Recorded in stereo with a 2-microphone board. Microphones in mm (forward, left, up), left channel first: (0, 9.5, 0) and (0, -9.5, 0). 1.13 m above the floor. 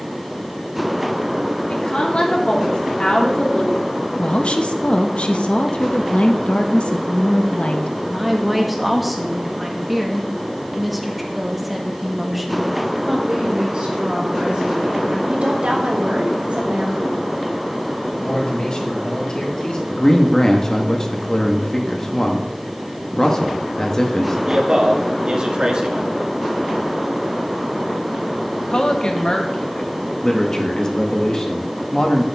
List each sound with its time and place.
1.7 s a woman speaking: 60° left (ahead or behind), 3 m
4.2 s a woman speaking: 75° left (ahead or behind), 1.3 m
8.1 s a woman speaking: centre (ahead or behind), 1.8 m
13.3 s a woman speaking: 60° right (ahead or behind), 5 m
15.3 s a woman speaking: 80° right, 3 m
18.2 s a man speaking: 50° left (ahead or behind), 4.5 m
19.9 s a man speaking: 20° left (ahead or behind), 1.4 m
24.5 s a man speaking: 55° right (ahead or behind), 2 m
28.7 s a woman speaking: 50° left (ahead or behind), 1.7 m
30.2 s a man speaking: 35° left (ahead or behind), 2 m